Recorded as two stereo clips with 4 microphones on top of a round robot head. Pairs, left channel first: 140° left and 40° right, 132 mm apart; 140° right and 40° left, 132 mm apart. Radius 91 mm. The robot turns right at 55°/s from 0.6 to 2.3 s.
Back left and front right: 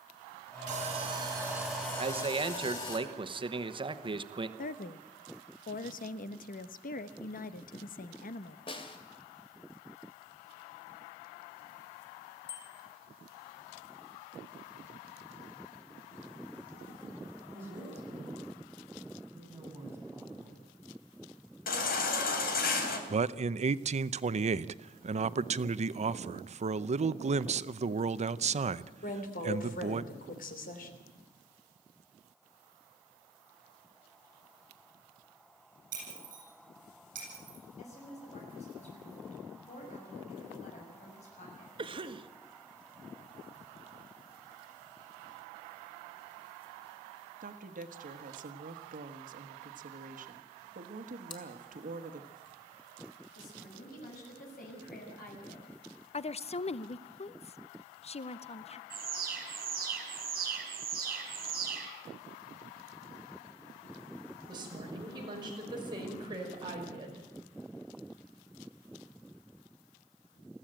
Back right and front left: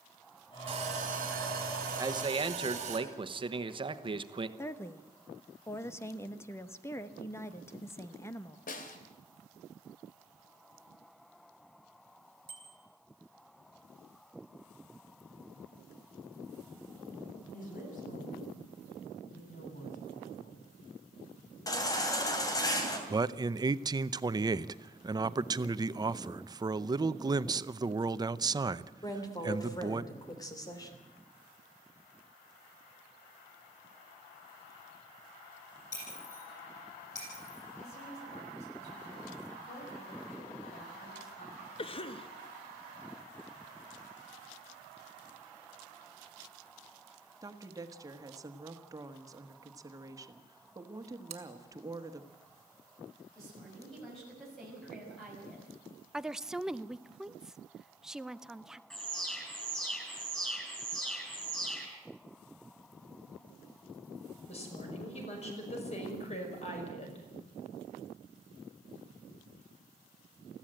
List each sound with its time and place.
0.7 s sawing: 5° right, 4 m; by 3.0 s 85° left, 4 m
2.0 s a man speaking: 15° right, 1.2 m; by 4.5 s straight ahead, 1.2 m
4.6 s a woman speaking: 150° left, 1.0 m
8.7 s a snare drum: 165° right, 2 m
12.5 s a bicycle bell: 90° left, 5 m
17.5 s a woman speaking: 115° right, 7 m
21.7 s a baby crying: 155° left, 3 m
23.1 s a man speaking: 15° right, 0.7 m
29.0 s a woman speaking: 155° left, 3 m
35.9 s breaking glass: 70° right, 10 m
37.8 s a woman speaking: straight behind, 6 m
41.8 s a cough: 90° right, 1.2 m
47.4 s a woman speaking: 25° right, 1.4 m
51.3 s chewing: 85° left, 2 m
53.4 s a woman speaking: 135° left, 5.5 m
56.1 s a woman speaking: 125° left, 0.7 m
58.9 s an alarm: 55° right, 5 m
64.5 s a woman speaking: 100° right, 5.5 m